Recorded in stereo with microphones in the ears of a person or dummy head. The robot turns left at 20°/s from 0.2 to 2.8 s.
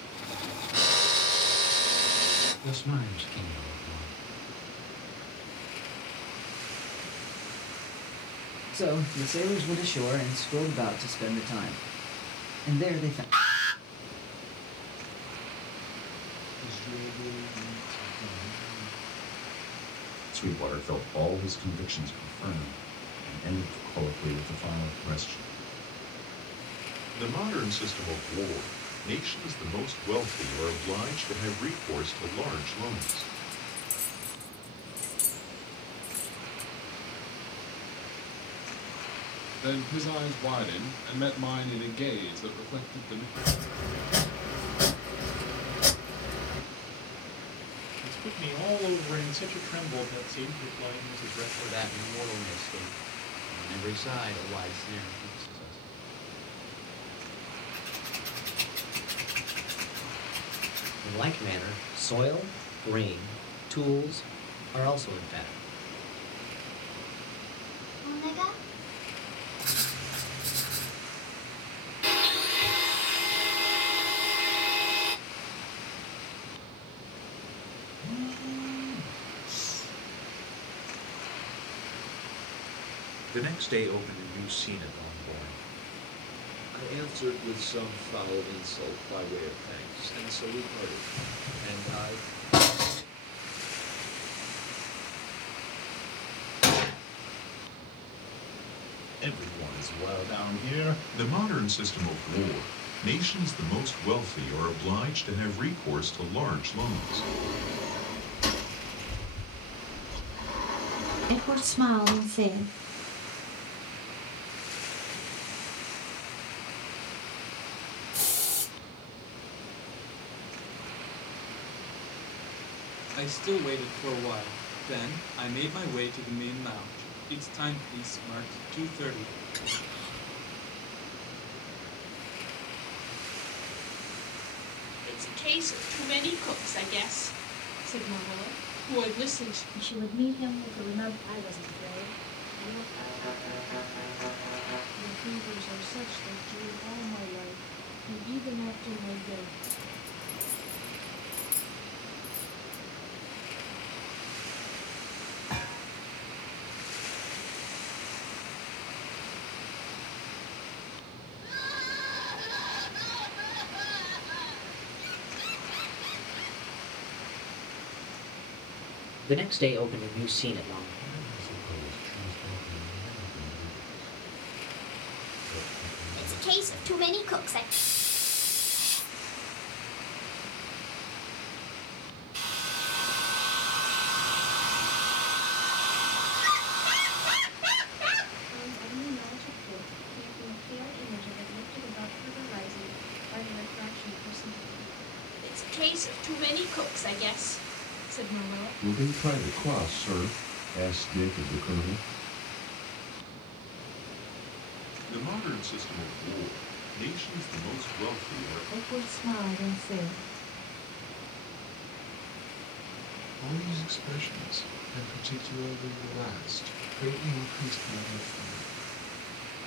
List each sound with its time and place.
0.7 s a drill: 20° right, 0.7 m; by 2.5 s 55° right, 0.7 m
2.6 s a man speaking: 60° left (ahead or behind), 0.9 m
8.7 s a man speaking: centre (ahead or behind), 0.5 m
13.3 s an alarm: 35° right (ahead or behind), 0.6 m
16.6 s a man speaking: 60° left (ahead or behind), 1.6 m
20.3 s a man speaking: 30° left (ahead or behind), 1.0 m
27.1 s a man speaking: 5° right (ahead or behind), 1.0 m
33.0 s keys jangling: 55° left (ahead or behind), 0.9 m
39.6 s a man speaking: 55° left (ahead or behind), 0.8 m
43.4 s chopping: 20° left (ahead or behind), 1.2 m
48.0 s a man speaking: 65° left (ahead or behind), 1.5 m
51.6 s a man speaking: 5° right (ahead or behind), 0.8 m
57.7 s scissors: 15° right (ahead or behind), 0.6 m
61.0 s a man speaking: 35° left (ahead or behind), 0.7 m
68.0 s a woman speaking: 80° left, 0.8 m
69.6 s writing: 65° right (ahead or behind), 0.7 m
72.0 s a blender: 10° right (ahead or behind), 1.0 m
78.0 s a phone buzzing: 15° left (ahead or behind), 0.6 m
79.5 s breathing: 25° left (ahead or behind), 1.4 m
83.3 s a man speaking: 60° right (ahead or behind), 0.5 m
86.7 s a man speaking: 50° right (ahead or behind), 0.5 m
91.2 s a pop: 30° left (ahead or behind), 0.7 m
96.6 s a gunshot: 35° left (ahead or behind), 0.5 m
99.2 s a man speaking: 70° left (ahead or behind), 1.2 m
101.1 s a man speaking: 75° left (ahead or behind), 1.2 m
106.8 s a sliding door: 65° left (ahead or behind), 1.6 m
111.3 s a woman speaking: 85° right, 0.6 m
118.1 s a hiss: 5° left (ahead or behind), 1.1 m
123.2 s a man speaking: 20° left (ahead or behind), 0.8 m
129.5 s a squeak: 40° left (ahead or behind), 1.3 m
135.1 s a woman speaking: 40° left (ahead or behind), 1.1 m
139.8 s a woman speaking: 55° left (ahead or behind), 1.6 m
141.2 s a woman speaking: 25° right (ahead or behind), 0.7 m
142.9 s a violin: 30° right (ahead or behind), 0.8 m
145.0 s a woman speaking: 10° right (ahead or behind), 0.5 m
149.6 s keys jangling: 55° left (ahead or behind), 0.9 m
155.5 s a thud: 15° right (ahead or behind), 1.0 m
161.4 s crying: 25° right (ahead or behind), 0.7 m
165.0 s a squeak: 20° left (ahead or behind), 1.0 m
169.3 s a man speaking: 20° right (ahead or behind), 0.6 m
171.0 s a man speaking: 55° left (ahead or behind), 1.4 m
176.2 s a woman speaking: 75° left (ahead or behind), 0.9 m
177.7 s a hiss: 50° left (ahead or behind), 1.7 m
182.3 s a hair dryer: 45° right (ahead or behind), 0.7 m
186.4 s a squeak: 20° right (ahead or behind), 1.2 m
188.5 s a woman speaking: 15° left (ahead or behind), 1.1 m
195.4 s a woman speaking: 20° left (ahead or behind), 1.2 m
198.8 s a man speaking: 25° right (ahead or behind), 0.8 m
205.1 s a man speaking: 45° left (ahead or behind), 0.9 m
208.7 s a woman speaking: 15° left (ahead or behind), 0.8 m
213.4 s a man speaking: 60° left (ahead or behind), 1.5 m